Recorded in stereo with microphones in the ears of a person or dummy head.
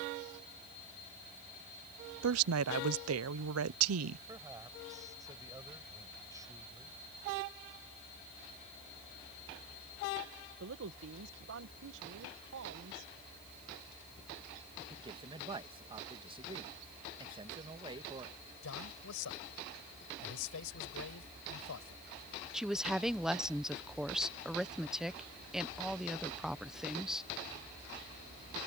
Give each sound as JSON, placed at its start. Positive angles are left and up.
{"t": 2.2, "sound": "a woman speaking", "side_deg": -80}
{"t": 4.3, "sound": "a man speaking", "side_deg": -15}
{"t": 10.6, "sound": "a man speaking", "side_deg": -70}
{"t": 14.9, "sound": "a man speaking", "side_deg": -25}
{"t": 18.6, "sound": "a man speaking", "side_deg": 80}
{"t": 22.5, "sound": "a woman speaking", "side_deg": -5}